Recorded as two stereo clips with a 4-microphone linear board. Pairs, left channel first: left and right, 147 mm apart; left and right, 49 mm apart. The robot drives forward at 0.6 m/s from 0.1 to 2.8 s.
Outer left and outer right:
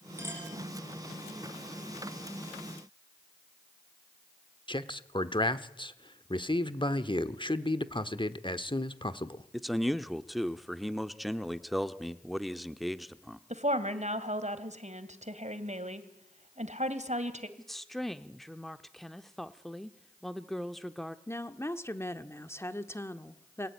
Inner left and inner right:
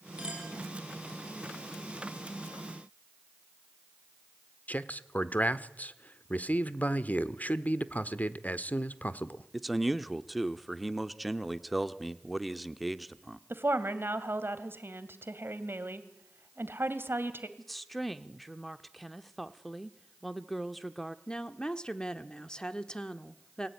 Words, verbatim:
Checks or drafts received by you should be deposited as soon as possible. It's unusual, too, for he most generally tells me what he is engaged upon. The former now held out his hand to Harry Maylie, and hearty salutation. It's strange, remarked Kenneth thoughtfully, while the girls regard. Now, Master Meadowmouse had a tunnel that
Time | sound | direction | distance
0.2 | a clink | 20° right (ahead or behind) | 8.5 m
4.7 | a man speaking | 35° left (ahead or behind) | 1.2 m
9.5 | a man speaking | centre (ahead or behind) | 0.9 m
13.5 | a woman speaking | 50° right (ahead or behind) | 2.5 m
17.6 | a woman speaking | centre (ahead or behind) | 0.9 m
21.3 | a woman speaking | 15° left (ahead or behind) | 1.2 m